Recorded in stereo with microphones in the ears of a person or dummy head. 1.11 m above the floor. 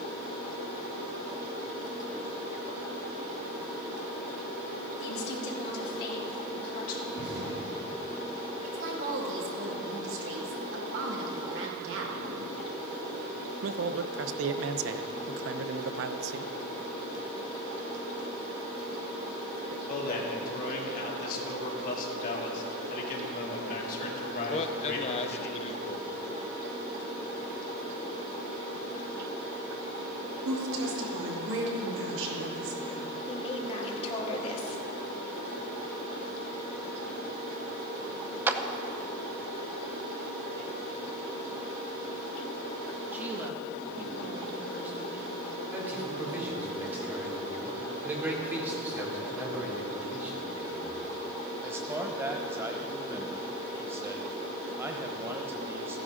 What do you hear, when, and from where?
5.0 s a woman speaking: 65° left (ahead or behind), 2.5 m; by 7.1 s 50° left (ahead or behind), 3.5 m
7.2 s an explosion: 70° right (ahead or behind), 3 m
8.6 s a woman speaking: 65° right (ahead or behind), 1.9 m
13.6 s a man speaking: 70° right (ahead or behind), 0.6 m
19.9 s a man speaking: 50° left (ahead or behind), 2.5 m
24.5 s a man speaking: 35° left (ahead or behind), 0.6 m
30.4 s a woman speaking: 75° right (ahead or behind), 2.5 m
33.3 s a woman speaking: 35° left (ahead or behind), 1.7 m
38.5 s a clap: 10° right (ahead or behind), 0.6 m
43.1 s a woman speaking: 10° right (ahead or behind), 1.7 m
45.7 s a man speaking: 10° right (ahead or behind), 3 m
51.6 s a man speaking: 10° right (ahead or behind), 1.0 m